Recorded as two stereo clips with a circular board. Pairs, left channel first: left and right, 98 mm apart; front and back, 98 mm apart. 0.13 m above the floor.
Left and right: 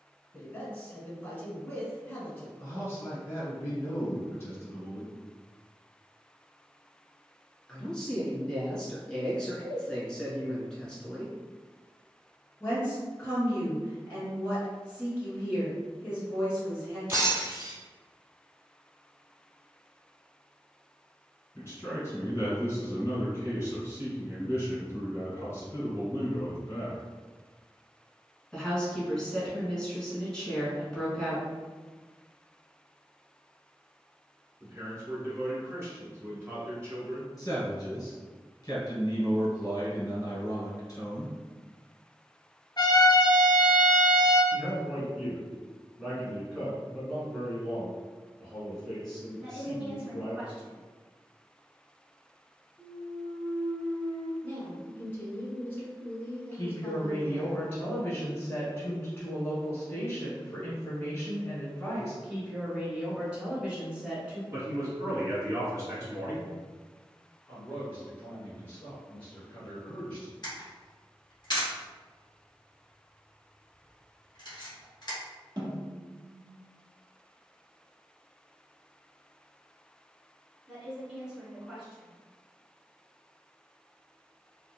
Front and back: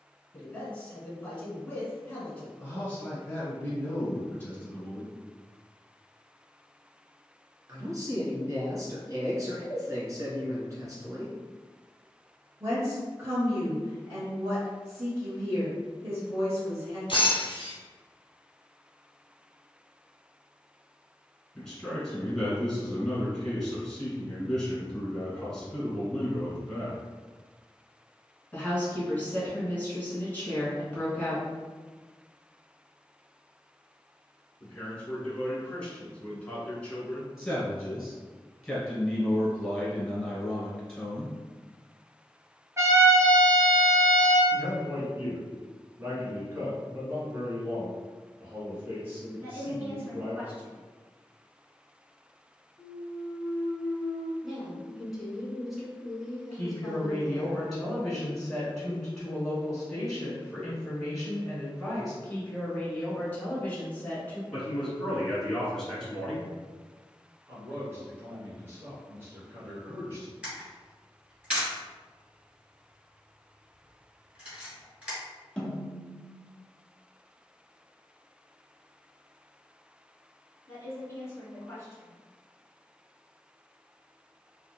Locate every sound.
0.3 s a man speaking: 50° left, 1.2 m
2.6 s a man speaking: 60° left, 1.6 m
7.7 s a man speaking: 165° left, 1.4 m
12.6 s a woman speaking: 140° left, 1.7 m
17.1 s breaking glass: 25° right, 1.0 m
21.6 s a man speaking: 80° left, 1.7 m
28.5 s a woman speaking: 25° left, 1.3 m
34.6 s a man speaking: 65° right, 1.4 m
37.4 s a man speaking: 90° left, 1.4 m
42.8 s a trumpet: 125° left, 0.7 m
44.5 s a man speaking: 165° left, 1.1 m
49.4 s a woman speaking: 145° right, 1.6 m
52.8 s a clunk: 65° left, 1.0 m
54.4 s a woman speaking: 95° left, 1.0 m
56.5 s a woman speaking: 70° left, 1.1 m
62.2 s a woman speaking: 30° right, 1.1 m
64.5 s a man speaking: 85° right, 1.9 m
67.5 s a man speaking: 140° left, 1.7 m
70.4 s a camera shutter: 105° left, 1.7 m
75.6 s a snare drum: 80° right, 1.1 m
80.7 s a woman speaking: 20° right, 1.3 m